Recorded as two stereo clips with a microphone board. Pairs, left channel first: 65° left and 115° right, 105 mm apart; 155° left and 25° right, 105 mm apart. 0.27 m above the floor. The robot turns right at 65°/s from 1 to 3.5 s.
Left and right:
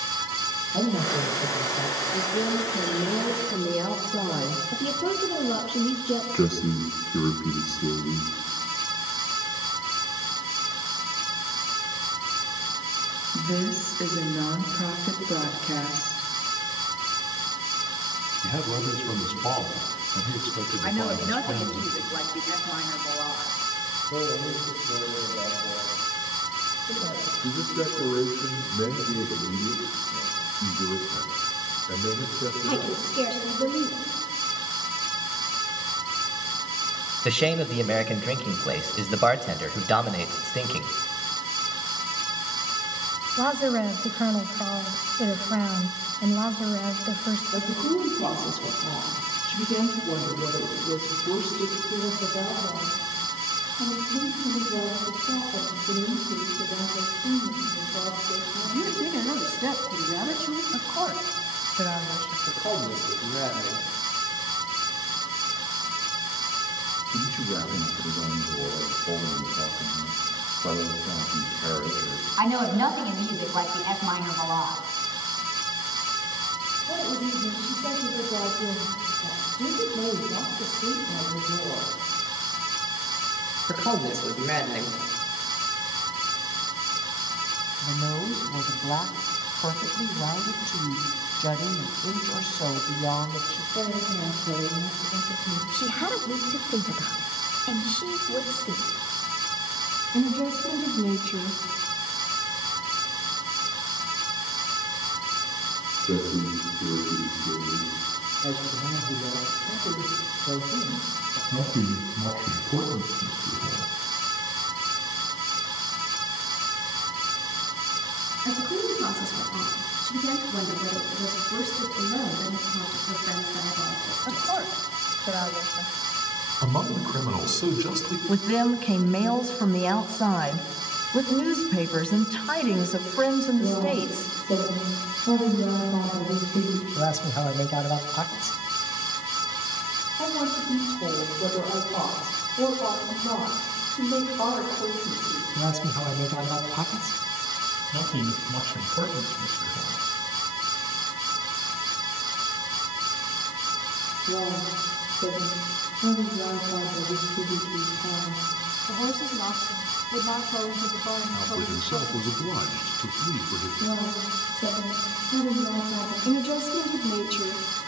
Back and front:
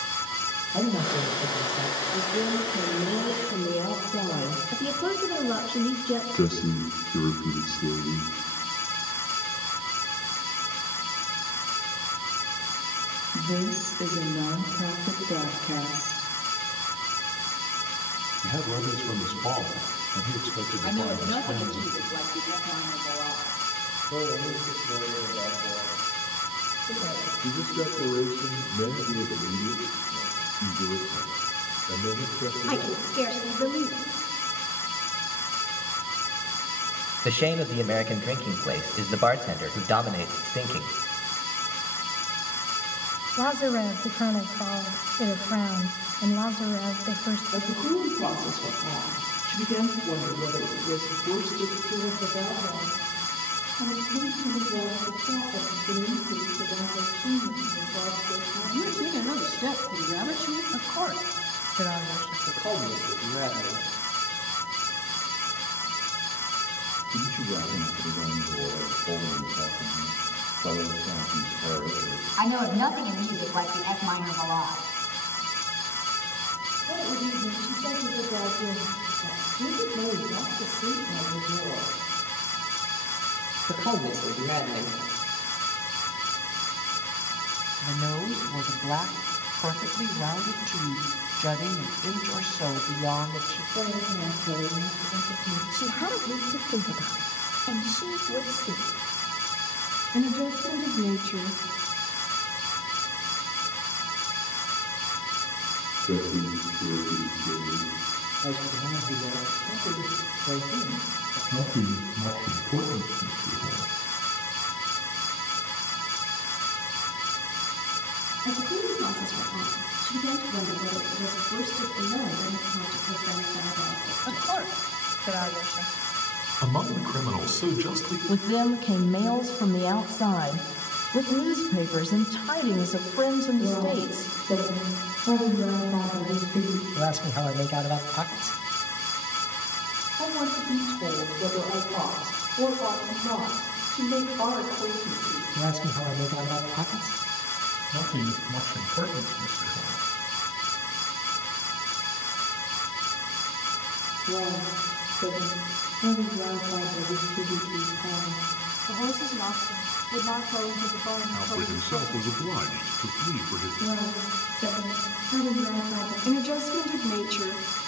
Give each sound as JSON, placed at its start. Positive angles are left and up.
{"t": 0.7, "sound": "a man speaking", "azimuth_deg": -110, "distance_m": 7.0}
{"t": 2.1, "sound": "a woman speaking", "azimuth_deg": 40, "distance_m": 4.5}
{"t": 4.7, "sound": "a woman speaking", "azimuth_deg": 60, "distance_m": 3.0}
{"t": 6.3, "sound": "a man speaking", "azimuth_deg": 120, "distance_m": 2.5}
{"t": 13.3, "sound": "a woman speaking", "azimuth_deg": -35, "distance_m": 3.5}
{"t": 18.4, "sound": "a man speaking", "azimuth_deg": 0, "distance_m": 2.0}
{"t": 20.8, "sound": "a woman speaking", "azimuth_deg": 135, "distance_m": 3.0}
{"t": 24.1, "sound": "a man speaking", "azimuth_deg": 75, "distance_m": 10.0}
{"t": 27.4, "sound": "a man speaking", "azimuth_deg": 125, "distance_m": 3.5}
{"t": 32.7, "sound": "a woman speaking", "azimuth_deg": 80, "distance_m": 3.5}
{"t": 37.2, "sound": "a man speaking", "azimuth_deg": -40, "distance_m": 1.1}
{"t": 43.4, "sound": "a woman speaking", "azimuth_deg": -155, "distance_m": 1.0}
{"t": 47.5, "sound": "a woman speaking", "azimuth_deg": 60, "distance_m": 6.0}
{"t": 51.9, "sound": "a woman speaking", "azimuth_deg": 10, "distance_m": 7.0}
{"t": 58.6, "sound": "a man speaking", "azimuth_deg": -50, "distance_m": 2.0}
{"t": 60.7, "sound": "a woman speaking", "azimuth_deg": -50, "distance_m": 1.5}
{"t": 62.5, "sound": "a man speaking", "azimuth_deg": 15, "distance_m": 5.0}
{"t": 67.1, "sound": "a man speaking", "azimuth_deg": -25, "distance_m": 4.5}
{"t": 72.4, "sound": "a woman speaking", "azimuth_deg": -65, "distance_m": 3.0}
{"t": 76.9, "sound": "a woman speaking", "azimuth_deg": -15, "distance_m": 9.0}
{"t": 83.7, "sound": "a man speaking", "azimuth_deg": -20, "distance_m": 4.5}
{"t": 87.8, "sound": "a woman speaking", "azimuth_deg": 55, "distance_m": 1.5}
{"t": 93.7, "sound": "a woman speaking", "azimuth_deg": 0, "distance_m": 4.5}
{"t": 95.7, "sound": "a woman speaking", "azimuth_deg": 135, "distance_m": 1.1}
{"t": 100.1, "sound": "a woman speaking", "azimuth_deg": -35, "distance_m": 2.0}
{"t": 106.0, "sound": "a man speaking", "azimuth_deg": 10, "distance_m": 10.0}
{"t": 108.4, "sound": "a man speaking", "azimuth_deg": 10, "distance_m": 5.0}
{"t": 111.5, "sound": "a man speaking", "azimuth_deg": -60, "distance_m": 3.0}
{"t": 118.5, "sound": "a woman speaking", "azimuth_deg": -55, "distance_m": 3.5}
{"t": 124.2, "sound": "a woman speaking", "azimuth_deg": -105, "distance_m": 1.3}
{"t": 126.6, "sound": "a man speaking", "azimuth_deg": -75, "distance_m": 2.0}
{"t": 128.3, "sound": "a woman speaking", "azimuth_deg": 145, "distance_m": 1.4}
{"t": 133.6, "sound": "a woman speaking", "azimuth_deg": 60, "distance_m": 9.5}
{"t": 136.9, "sound": "a man speaking", "azimuth_deg": 55, "distance_m": 1.4}
{"t": 140.2, "sound": "a woman speaking", "azimuth_deg": 15, "distance_m": 10.0}
{"t": 145.6, "sound": "a man speaking", "azimuth_deg": -25, "distance_m": 2.0}
{"t": 147.9, "sound": "a man speaking", "azimuth_deg": -70, "distance_m": 2.5}
{"t": 154.3, "sound": "a woman speaking", "azimuth_deg": 40, "distance_m": 5.0}
{"t": 158.9, "sound": "a woman speaking", "azimuth_deg": 105, "distance_m": 1.8}
{"t": 161.3, "sound": "a man speaking", "azimuth_deg": 45, "distance_m": 2.0}
{"t": 163.8, "sound": "a woman speaking", "azimuth_deg": 50, "distance_m": 4.5}
{"t": 166.2, "sound": "a woman speaking", "azimuth_deg": 70, "distance_m": 2.5}